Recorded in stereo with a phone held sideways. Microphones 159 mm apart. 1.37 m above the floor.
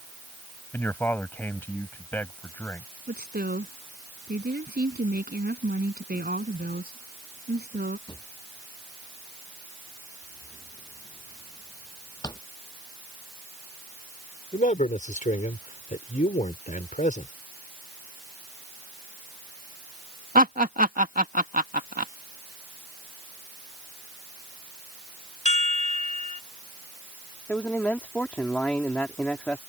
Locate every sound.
0.7 s a man speaking: 10° left (ahead or behind)
3.1 s a woman speaking: 80° right
8.1 s a drawer: 25° left (ahead or behind)
14.5 s a man speaking: 55° left (ahead or behind)
20.4 s laughter: 65° right (ahead or behind)
25.4 s a chime: 50° left (ahead or behind)
27.5 s a man speaking: 10° left (ahead or behind)